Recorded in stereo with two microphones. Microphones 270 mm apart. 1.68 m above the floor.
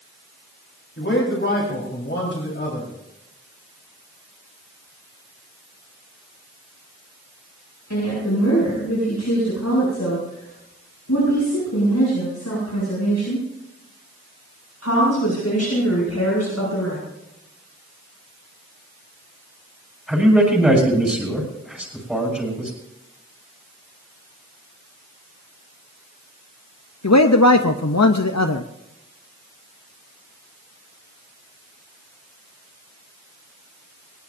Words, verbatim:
He waved the rifle from one to the other. And the murder, if you choose to call it so, would be simply a measure of self-preservation. Hans was finishing the repairs of the room. Have you recognized it, monsieur? Asked Defarge in a whisper. He waved the rifle from one to the other.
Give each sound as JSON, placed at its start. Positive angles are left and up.
{"t": 1.0, "sound": "a man speaking", "side_deg": 45, "distance_m": 4.5}
{"t": 7.9, "sound": "a woman speaking", "side_deg": 75, "distance_m": 8.0}
{"t": 14.8, "sound": "a woman speaking", "side_deg": 65, "distance_m": 7.5}
{"t": 20.1, "sound": "a man speaking", "side_deg": -5, "distance_m": 5.5}
{"t": 27.0, "sound": "a man speaking", "side_deg": 75, "distance_m": 0.7}